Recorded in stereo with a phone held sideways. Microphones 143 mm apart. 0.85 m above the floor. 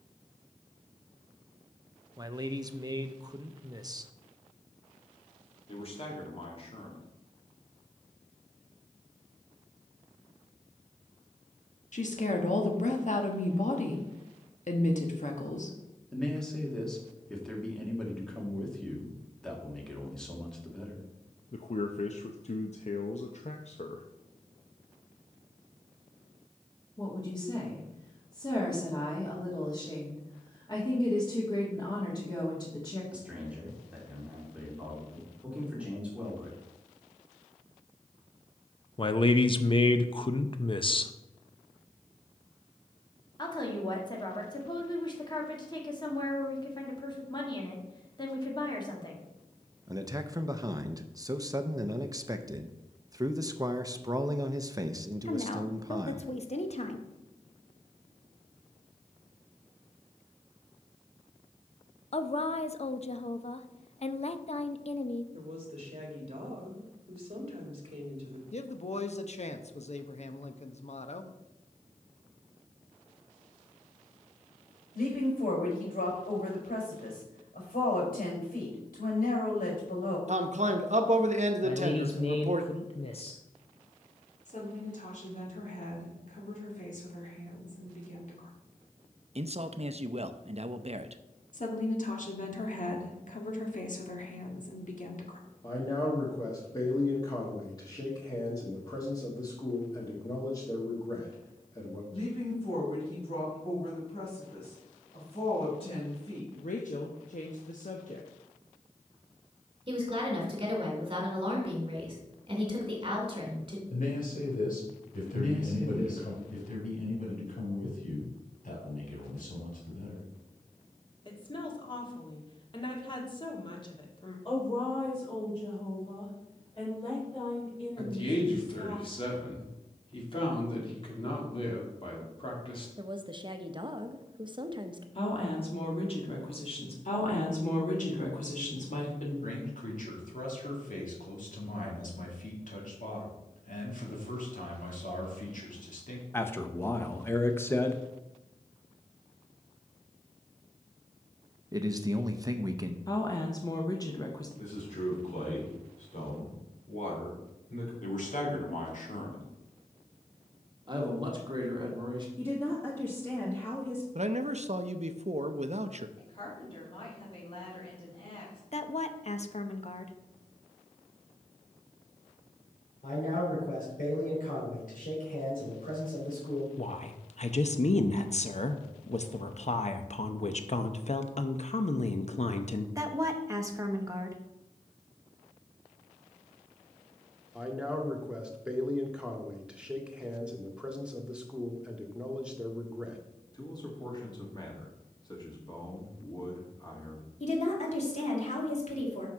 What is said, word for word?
My lady's maid couldn't miss. They were staggered in my assurance. She scared all the breath out of me body, admitted Freckles. And may I say this, if there be anybody to come with you, that will make it only so much the better. The queer fish with two tails attracts her. What would you say? Sir, said I, a little ashamed, I think it is too great an honor to go into the church. Stranger, that young man played audibly, looking for James Wellgood. My lady's maid couldn't miss. I'll tell you what, said Robert. Suppose we wish the carpet to take us somewhere where we could find a purse with money in it. Then we could buy her something. An attack from behind, so sudden and unexpected, threw the squire sprawling on his face into Come a stone now. pile. Let's waste any time. Arise, O Jehovah, and let thine enemy... There was the shaggy dog, who sometimes came into the... Give the boys a chance, was Abraham Lincoln's motto. Leaping forward, he dropped over the precipice, a fall of ten feet, to a narrow ledge below. Tom climbed up over the end of the tent and reported... miss. Suddenly Natasha bent her head, covered her face with her hands, and began to cry. Insult me as you will, and I will bear it. Suddenly Natasha bent her head, covered her face with her hands, and began to cry. I now request Bailey and Conway to shake hands in the presence of the school and acknowledge their regret at what... Leaping forward, he dropped over the precipice, a fall of ten feet. Rachel changed the subject. He was glad enough to get away without an alarm being raised, and he took the owl turn to... May I say this? If there be anybody to come, if there be anybody to come with you, that will make it only so much the better. It smells awfully, and I've had so much of it for... Arise, O Jehovah, and let thine enemies... At the age of thirty-seven, he found that he could not live by the practice... There was the shaggy dog, who sometimes... Our Anne's more rigid requisitions. Our Anne's more rigid requisitions might have been... Strange creature thrust her face close to mine as my feet touched bottom, and for the first time I saw her features distinct. After a while, Eric said... It is the only thing we can... Our Anne's more rigid requisitions. This is true of clay, stone, water, and they were staggered at my assurance. I have a much greater admiration. You did not understand how his... But I never saw you before without your... A carpenter might have a ladder and an axe. That what? Asked Ermengarde. I now request Bailey and Conway to shake hands in the presence of the school. Why, I just mean that, sir, was the reply, upon which Gaunt felt uncommonly inclined to... That what? Asked Ermengarde. I now request Bailey and Conway to shake hands in the presence of the school and acknowledge their regret. Tools are portions of matter, such as bone, wood, iron. He did not understand how his pity for...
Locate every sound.
2.2 s a man speaking: 30° right (ahead or behind), 0.6 m
5.7 s a man speaking: 40° left (ahead or behind), 2.0 m
11.9 s a woman speaking: 60° left (ahead or behind), 1.1 m
16.1 s a man speaking: 5° left (ahead or behind), 1.9 m
21.5 s a man speaking: 50° left (ahead or behind), 0.5 m
27.0 s a woman speaking: 35° left (ahead or behind), 2.0 m
33.1 s a man speaking: 10° right (ahead or behind), 3 m
39.0 s a man speaking: 35° left (ahead or behind), 0.5 m
43.4 s a woman speaking: 30° left (ahead or behind), 2.0 m
49.9 s a man speaking: 25° right (ahead or behind), 0.6 m
55.2 s a woman speaking: 50° left (ahead or behind), 0.9 m
62.1 s a woman speaking: 45° left (ahead or behind), 0.5 m
65.3 s a woman speaking: 45° right (ahead or behind), 1.7 m
68.5 s a man speaking: 50° left (ahead or behind), 0.7 m
74.9 s a woman speaking: 80° left, 5 m
80.3 s a man speaking: 55° right (ahead or behind), 0.9 m
81.6 s a man speaking: 45° left (ahead or behind), 0.6 m
84.5 s a woman speaking: 60° left (ahead or behind), 3 m
89.3 s a man speaking: 50° right (ahead or behind), 0.5 m
91.5 s a woman speaking: 60° left (ahead or behind), 1.7 m
95.6 s a man speaking: 25° left (ahead or behind), 1.6 m
102.1 s a woman speaking: 35° left (ahead or behind), 4.5 m
106.6 s a woman speaking: 60° left (ahead or behind), 0.8 m
109.9 s a woman speaking: 35° right (ahead or behind), 3 m
113.9 s a man speaking: 70° left (ahead or behind), 3.5 m
115.3 s a man speaking: 70° left (ahead or behind), 4 m
121.2 s a woman speaking: 35° left (ahead or behind), 1.8 m
124.5 s a woman speaking: 35° left (ahead or behind), 4 m
128.0 s a man speaking: 35° left (ahead or behind), 2.5 m
133.0 s a woman speaking: 35° right (ahead or behind), 0.8 m
135.2 s a woman speaking: 40° left (ahead or behind), 1.9 m
137.1 s a woman speaking: 65° left (ahead or behind), 2.5 m
139.4 s a man speaking: 65° left (ahead or behind), 2.5 m
146.3 s a man speaking: 15° left (ahead or behind), 0.8 m
151.7 s a man speaking: 25° right (ahead or behind), 0.6 m
153.1 s a woman speaking: 25° left (ahead or behind), 0.9 m
154.6 s a man speaking: 60° left (ahead or behind), 3.5 m
158.0 s a man speaking: 65° left (ahead or behind), 2 m
160.9 s a man speaking: 35° right (ahead or behind), 1.6 m
162.4 s a woman speaking: 15° left (ahead or behind), 1.5 m
164.2 s a man speaking: 50° right (ahead or behind), 0.6 m
166.2 s a woman speaking: 35° left (ahead or behind), 4.5 m
168.7 s a woman speaking: 50° left (ahead or behind), 0.7 m
173.0 s a man speaking: 70° left (ahead or behind), 3.5 m
176.8 s a woman speaking: 50° left (ahead or behind), 0.7 m
182.9 s a woman speaking: 25° right (ahead or behind), 1.1 m
187.6 s a man speaking: 5° right (ahead or behind), 1.4 m
193.5 s a man speaking: 30° left (ahead or behind), 2 m
197.4 s a woman speaking: 55° left (ahead or behind), 2.5 m